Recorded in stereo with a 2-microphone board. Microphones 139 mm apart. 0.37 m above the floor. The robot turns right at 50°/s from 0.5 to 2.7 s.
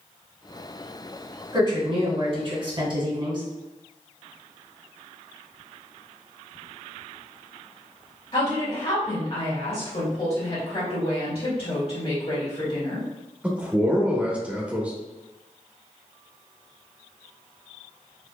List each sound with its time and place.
1.5 s a woman speaking: 130° right, 1.4 m; by 3.4 s 70° right, 1.4 m
8.3 s a woman speaking: 45° left (ahead or behind), 2.0 m
13.4 s a man speaking: 10° right (ahead or behind), 0.8 m